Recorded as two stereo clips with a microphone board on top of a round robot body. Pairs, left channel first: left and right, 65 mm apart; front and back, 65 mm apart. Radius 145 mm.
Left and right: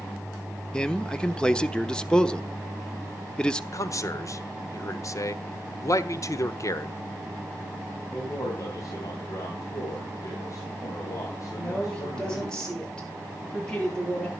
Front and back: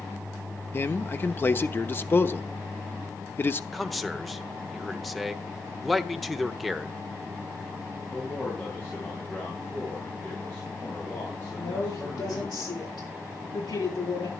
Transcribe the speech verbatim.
Him I can place at your disposal. It is— Come, sirs, he heard him say, light me to their garret. The Lord let us sit on the ground floor, gave us corner lots, and no, he doesn't see it, repeated the woman.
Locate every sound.
0.7 s a man speaking: 20° left, 1.1 m
3.7 s a man speaking: 90° left, 1.4 m
8.1 s a man speaking: 55° left, 4 m
11.6 s a woman speaking: 15° left, 9 m